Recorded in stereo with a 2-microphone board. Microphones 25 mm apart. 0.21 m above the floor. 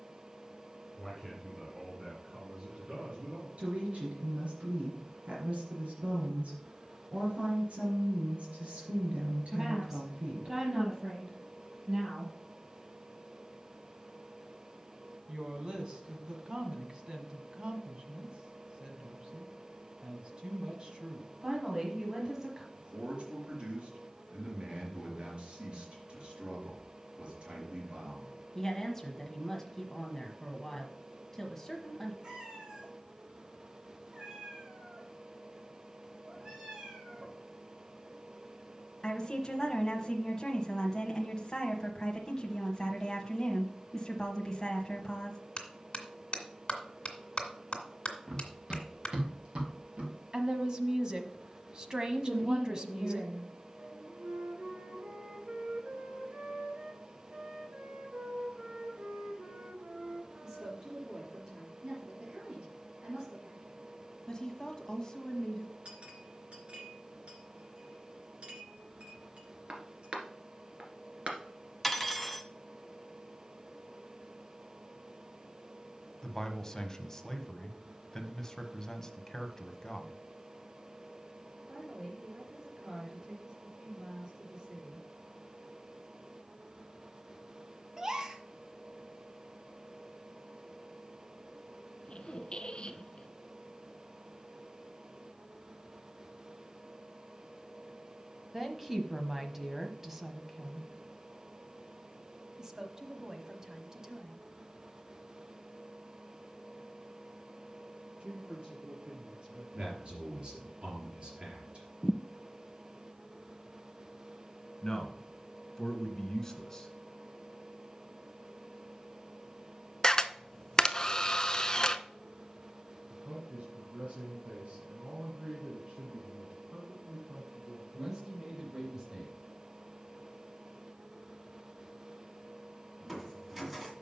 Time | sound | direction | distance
1.0 | a man speaking | centre (ahead or behind) | 2.5 m
3.6 | a woman speaking | 65° right (ahead or behind) | 3.5 m
9.5 | a woman speaking | 25° right (ahead or behind) | 4.5 m
15.3 | a woman speaking | 40° right (ahead or behind) | 1.7 m
21.4 | a woman speaking | 25° right (ahead or behind) | 1.8 m
22.7 | a man speaking | 55° right (ahead or behind) | 4 m
28.6 | a woman speaking | 15° left (ahead or behind) | 1.3 m
32.2 | a cat meowing | 35° right (ahead or behind) | 4 m
39.0 | a woman speaking | 20° left (ahead or behind) | 1.1 m
45.6 | a clap | 40° left (ahead or behind) | 1.9 m
48.3 | running footsteps | 25° right (ahead or behind) | 1.7 m
50.3 | a woman speaking | 35° right (ahead or behind) | 1.1 m
52.2 | a woman speaking | 40° right (ahead or behind) | 4.5 m
53.8 | a flute | 70° right (ahead or behind) | 1.9 m
60.4 | a woman speaking | 40° right (ahead or behind) | 5 m
61.8 | a woman speaking | 40° right (ahead or behind) | 4.5 m
64.3 | a woman speaking | 25° left (ahead or behind) | 1.4 m
65.8 | a clink | 50° right (ahead or behind) | 2.0 m
71.8 | cutlery clinking | centre (ahead or behind) | 0.8 m
76.2 | a man speaking | 20° left (ahead or behind) | 1.0 m
81.7 | a woman speaking | 25° right (ahead or behind) | 3.5 m
88.0 | a gasp | 30° right (ahead or behind) | 0.9 m
92.0 | a squeak | 45° left (ahead or behind) | 0.5 m
98.5 | a woman speaking | 15° right (ahead or behind) | 1.0 m
102.6 | a woman speaking | 25° right (ahead or behind) | 1.0 m
108.2 | a man speaking | 45° right (ahead or behind) | 4.5 m
109.7 | a man speaking | 50° right (ahead or behind) | 4 m
112.0 | a thud | 20° left (ahead or behind) | 0.6 m
114.8 | a man speaking | 20° left (ahead or behind) | 1.9 m
120.0 | a camera shutter | 30° left (ahead or behind) | 0.5 m
123.1 | a man speaking | 55° right (ahead or behind) | 2.5 m
127.9 | a man speaking | 20° right (ahead or behind) | 3.5 m
133.0 | crushing | 10° right (ahead or behind) | 2 m